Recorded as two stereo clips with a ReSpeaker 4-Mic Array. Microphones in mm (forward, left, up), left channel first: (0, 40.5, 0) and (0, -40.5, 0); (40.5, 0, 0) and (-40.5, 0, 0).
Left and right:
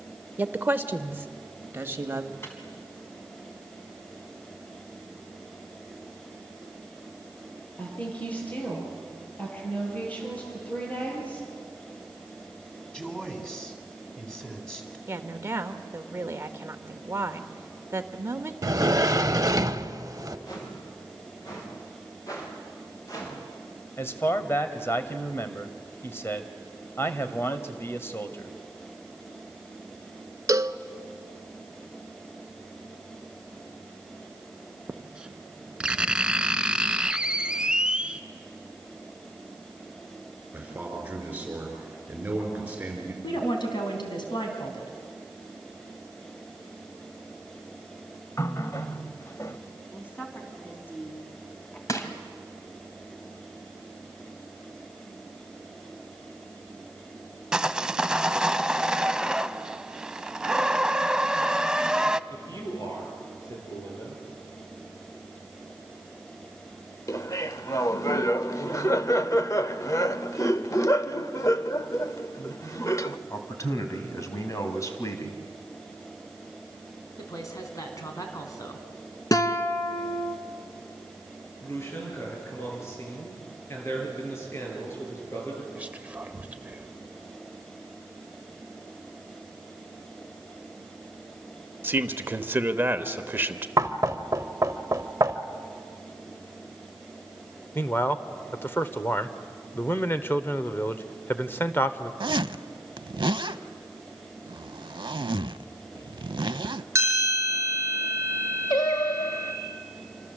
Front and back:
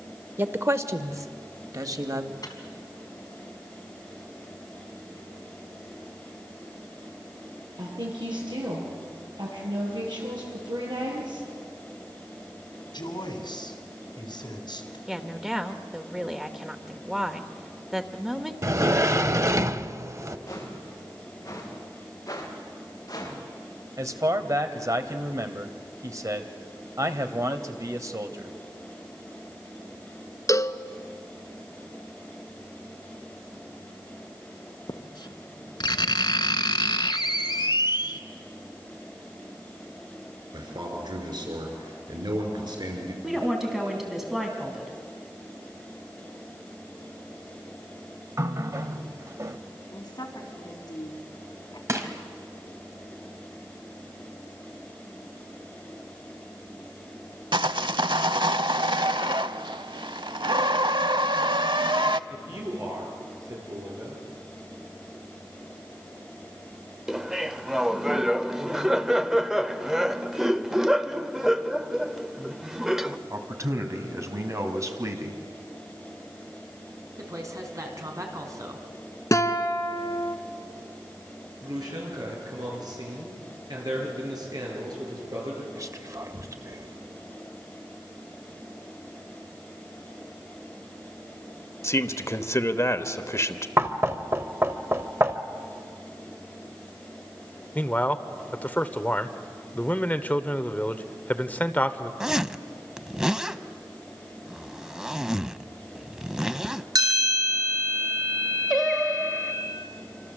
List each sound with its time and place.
0.4 s a woman speaking: 140° right, 1.0 m; by 2.3 s 150° right, 2.0 m
2.4 s a microwave: 35° left, 3.5 m
7.8 s a woman speaking: 160° left, 9 m
12.9 s a man speaking: 10° left, 3.5 m
15.1 s a woman speaking: 100° right, 1.2 m
18.6 s a sliding door: 130° right, 0.6 m
20.5 s footsteps: 50° left, 9 m; by 23.5 s 45° left, 7 m
24.0 s a man speaking: 145° left, 1.8 m
30.5 s a cowbell: 45° right, 0.8 m
34.9 s writing: 15° right, 0.8 m
40.5 s a man speaking: 160° right, 5 m
43.2 s a woman speaking: 95° left, 3.5 m
48.4 s a running tap: 135° left, 1.2 m
49.9 s a woman speaking: 25° left, 4 m
51.9 s crushing: 130° left, 2 m
57.5 s sawing: 170° right, 0.5 m
62.3 s a man speaking: 135° left, 8 m
67.1 s laughter: 100° left, 1.0 m
73.3 s a man speaking: 135° left, 3 m
77.2 s a woman speaking: 135° left, 4 m
79.3 s a guitar: 45° left, 1.4 m
81.6 s a man speaking: 145° left, 8.5 m
85.8 s whispering: 160° right, 1.9 m
91.8 s a man speaking: 35° right, 1.1 m
93.8 s knocking: 130° right, 1.0 m
97.8 s a man speaking: 55° left, 1.0 m
102.2 s a zipper: 100° right, 0.6 m
107.0 s a bell: 145° right, 4.5 m
108.7 s singing: 95° left, 0.9 m